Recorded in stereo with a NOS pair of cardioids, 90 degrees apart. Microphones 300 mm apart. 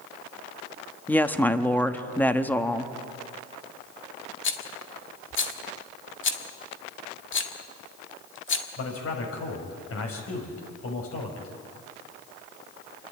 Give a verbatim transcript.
Yes, my lord, that is all. But it's rather cold, and I stewed almost all of it.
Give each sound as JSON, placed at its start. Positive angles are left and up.
{"t": 1.1, "sound": "a woman speaking", "azimuth_deg": 5, "distance_m": 1.3}
{"t": 4.4, "sound": "a rattle", "azimuth_deg": 40, "distance_m": 1.8}
{"t": 8.8, "sound": "a man speaking", "azimuth_deg": 50, "distance_m": 6.0}